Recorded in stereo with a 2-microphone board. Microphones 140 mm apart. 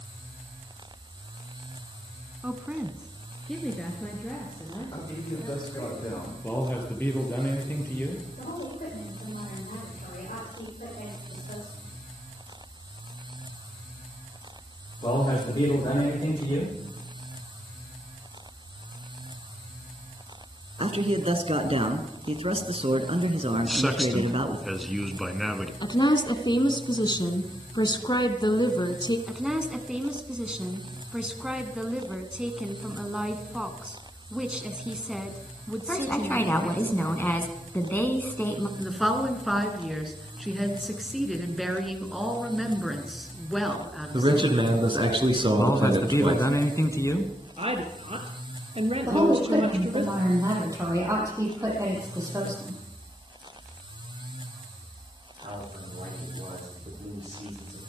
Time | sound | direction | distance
2.4 | a woman speaking | 15° right (ahead or behind) | 1.2 m
4.9 | a man speaking | 35° left (ahead or behind) | 7 m
6.4 | a man speaking | 15° left (ahead or behind) | 3 m
8.4 | a woman speaking | 75° left (ahead or behind) | 8.5 m
15.0 | a man speaking | 35° left (ahead or behind) | 9 m
20.8 | a man speaking | 40° right (ahead or behind) | 1.5 m
23.6 | a man speaking | centre (ahead or behind) | 1.4 m
25.8 | a woman speaking | 30° left (ahead or behind) | 1.2 m
29.3 | a woman speaking | 5° right (ahead or behind) | 1.4 m
35.9 | a woman speaking | 15° left (ahead or behind) | 1.5 m
38.8 | a woman speaking | centre (ahead or behind) | 2 m
44.1 | a man speaking | 35° right (ahead or behind) | 2 m
45.6 | a man speaking | 20° left (ahead or behind) | 1.2 m
47.6 | a woman speaking | 45° right (ahead or behind) | 2.0 m
49.1 | a woman speaking | 25° right (ahead or behind) | 5.5 m
55.4 | a man speaking | 50° right (ahead or behind) | 9.5 m